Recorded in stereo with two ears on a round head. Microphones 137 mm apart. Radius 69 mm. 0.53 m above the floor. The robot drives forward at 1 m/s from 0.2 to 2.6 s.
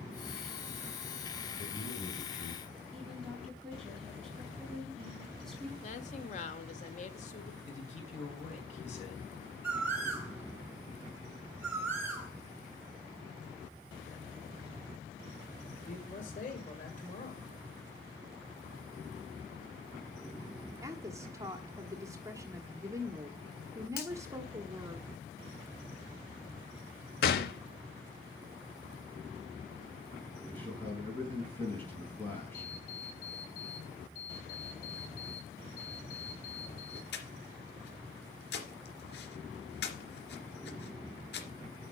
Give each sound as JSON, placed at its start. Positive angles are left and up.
{"t": 1.6, "sound": "a man speaking", "side_deg": 40, "distance_m": 3.0}
{"t": 2.9, "sound": "a woman speaking", "side_deg": 5, "distance_m": 4.5}
{"t": 5.8, "sound": "a woman speaking", "side_deg": 50, "distance_m": 1.2}
{"t": 7.7, "sound": "a man speaking", "side_deg": 50, "distance_m": 4.5}
{"t": 9.6, "sound": "a bird", "side_deg": -15, "distance_m": 6.0}
{"t": 15.8, "sound": "a man speaking", "side_deg": 50, "distance_m": 1.7}
{"t": 20.8, "sound": "a woman speaking", "side_deg": -20, "distance_m": 1.2}
{"t": 24.0, "sound": "a finger snap", "side_deg": 70, "distance_m": 3.5}
{"t": 27.2, "sound": "a gunshot", "side_deg": 75, "distance_m": 1.0}
{"t": 30.5, "sound": "a man speaking", "side_deg": 15, "distance_m": 4.0}
{"t": 32.5, "sound": "an alarm clock", "side_deg": 75, "distance_m": 5.0}
{"t": 37.1, "sound": "breathing", "side_deg": 85, "distance_m": 3.0}